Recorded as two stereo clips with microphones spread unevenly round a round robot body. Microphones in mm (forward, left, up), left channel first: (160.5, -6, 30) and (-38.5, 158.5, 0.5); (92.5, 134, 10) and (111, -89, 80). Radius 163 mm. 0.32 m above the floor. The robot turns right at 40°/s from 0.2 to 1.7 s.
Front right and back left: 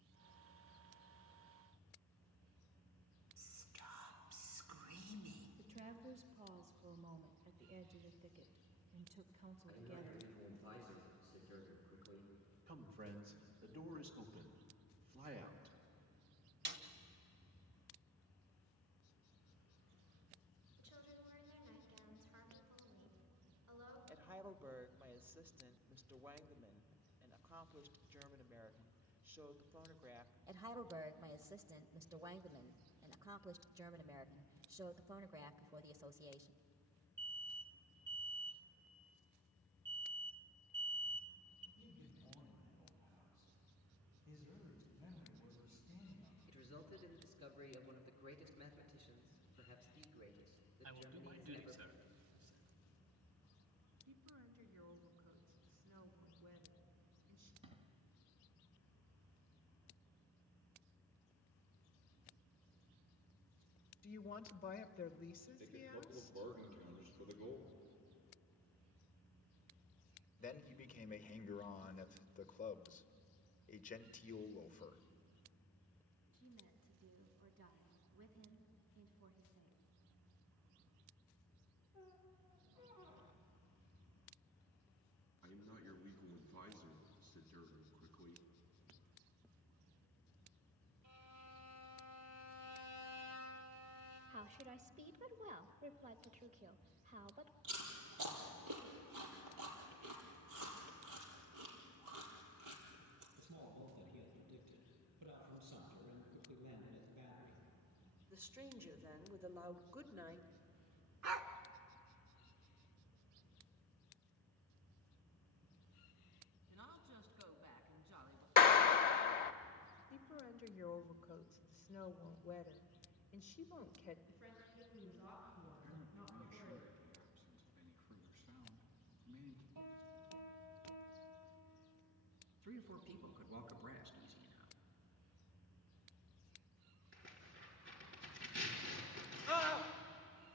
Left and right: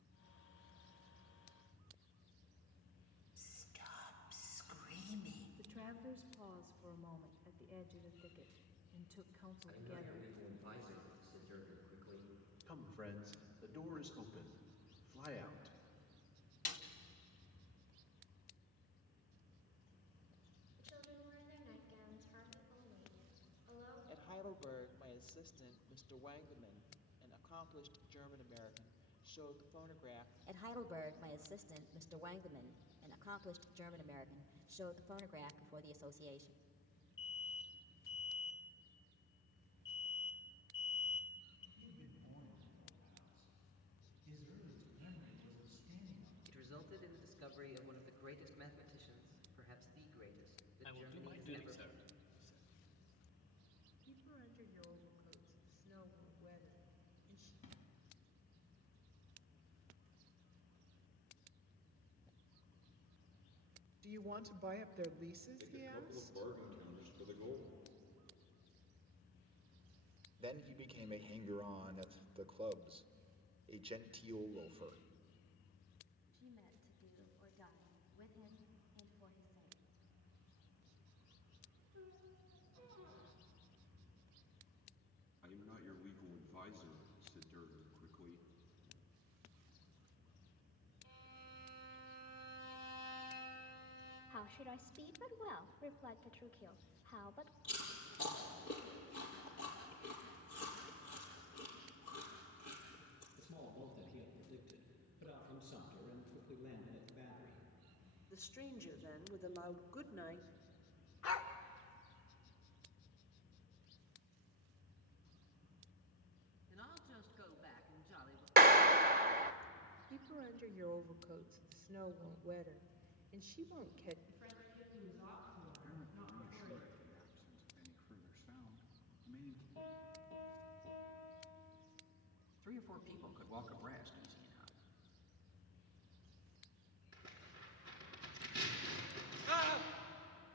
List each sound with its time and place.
3.4 s whispering: 145° left, 3 m
5.6 s a woman speaking: 170° left, 1.0 m
9.7 s a man speaking: 145° right, 3 m
12.7 s a man speaking: 160° left, 1.8 m
16.6 s a snare drum: 115° left, 1.9 m
20.8 s a woman speaking: 150° left, 4.5 m
24.1 s a woman speaking: 70° left, 1.1 m
30.5 s a woman speaking: 170° left, 0.8 m
37.2 s an alarm: 95° left, 2 m
41.8 s a man speaking: 135° right, 7 m
46.5 s a man speaking: 150° right, 3 m
50.8 s a man speaking: 140° left, 1.8 m
54.1 s a woman speaking: 145° left, 2.5 m
57.6 s an explosion: 85° left, 1.5 m
64.0 s a woman speaking: 55° right, 0.9 m
65.6 s a man speaking: 155° right, 4.5 m
70.4 s a man speaking: 10° right, 0.9 m
76.3 s a woman speaking: 175° right, 2.5 m
81.9 s a squeak: 145° right, 3 m
85.4 s a man speaking: 170° left, 2.5 m
91.0 s a violin: 150° left, 5 m
94.3 s a woman speaking: 140° left, 0.9 m
97.6 s chewing: 155° left, 5 m
103.4 s a man speaking: 140° left, 8.5 m
108.3 s a woman speaking: 80° left, 1.3 m
111.2 s a dog barking: 120° left, 1.4 m
116.7 s a woman speaking: 160° left, 2.5 m
118.6 s a clap: 45° right, 1.0 m
120.1 s a woman speaking: 55° right, 1.0 m
124.3 s a woman speaking: 130° right, 4.5 m
125.8 s a man speaking: 170° left, 3 m
129.8 s a piano: 135° left, 5.5 m
132.6 s a man speaking: 170° right, 2.5 m
137.1 s tearing paper: 165° right, 4 m
139.5 s a scream: 130° right, 1.5 m